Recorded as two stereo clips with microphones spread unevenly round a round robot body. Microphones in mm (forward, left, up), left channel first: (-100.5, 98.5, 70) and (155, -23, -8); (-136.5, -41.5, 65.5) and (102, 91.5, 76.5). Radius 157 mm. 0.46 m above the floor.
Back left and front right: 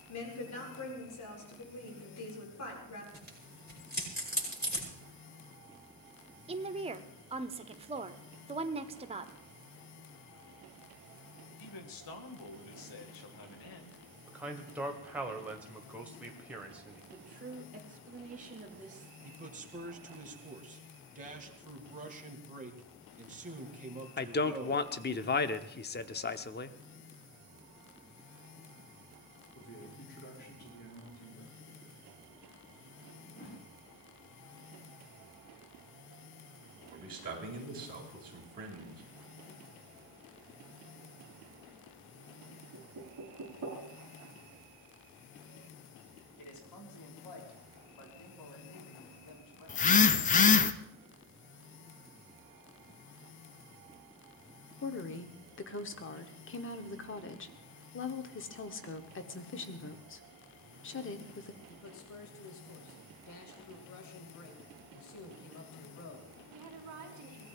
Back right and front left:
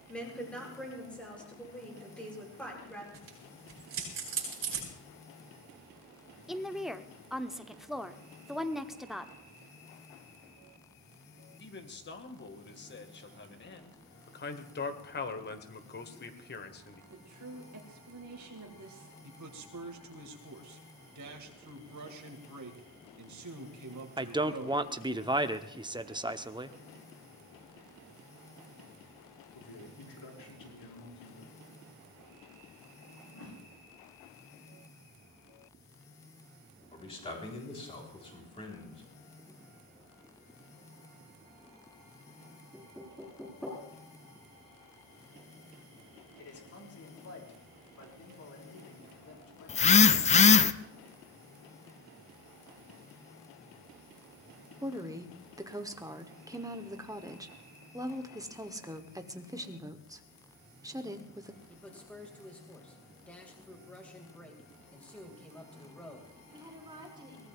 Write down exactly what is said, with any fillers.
Men could not bring themselves to believe that these would fight rather. In the rear, on the second floor, the one next to Bob. Even Stamboul, it is said, shall have an end. A kind of dark pallor lends him a ghostly appearance. In the true explanation of this. He put spurs to his horse, dashed through brush and brake, and soon came up to I don't road. want to be divided, he said decisively. Are we stopping in the south with some friends? It is clumsy in flight, but nimble and leaping them twenty. Portery, the Coast Guard, came out of the cottage, leveled his telescope at some fishing boats, shut it with a... He put spurs to his horse, dashed through brush and brake, and soon came up to the road. They had arrived in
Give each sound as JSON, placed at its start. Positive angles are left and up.
{"t": 0.1, "sound": "a woman speaking", "azimuth_deg": 125, "distance_m": 8.0}
{"t": 3.1, "sound": "tearing paper", "azimuth_deg": 70, "distance_m": 8.0}
{"t": 6.5, "sound": "a woman speaking", "azimuth_deg": -60, "distance_m": 1.0}
{"t": 11.6, "sound": "a man speaking", "azimuth_deg": 165, "distance_m": 2.5}
{"t": 14.3, "sound": "a man speaking", "azimuth_deg": -105, "distance_m": 1.6}
{"t": 17.1, "sound": "a woman speaking", "azimuth_deg": 30, "distance_m": 2.5}
{"t": 19.2, "sound": "a man speaking", "azimuth_deg": 30, "distance_m": 2.5}
{"t": 24.2, "sound": "a man speaking", "azimuth_deg": 100, "distance_m": 0.9}
{"t": 29.5, "sound": "a man speaking", "azimuth_deg": -145, "distance_m": 6.0}
{"t": 33.2, "sound": "a whoosh", "azimuth_deg": -140, "distance_m": 8.0}
{"t": 36.9, "sound": "a man speaking", "azimuth_deg": -80, "distance_m": 4.5}
{"t": 42.7, "sound": "knocking", "azimuth_deg": -60, "distance_m": 6.5}
{"t": 46.4, "sound": "a man speaking", "azimuth_deg": 175, "distance_m": 5.0}
{"t": 49.7, "sound": "a phone buzzing", "azimuth_deg": -140, "distance_m": 0.7}
{"t": 54.8, "sound": "a woman speaking", "azimuth_deg": 105, "distance_m": 1.4}
{"t": 61.7, "sound": "a man speaking", "azimuth_deg": 125, "distance_m": 2.5}
{"t": 66.5, "sound": "a woman speaking", "azimuth_deg": -45, "distance_m": 4.0}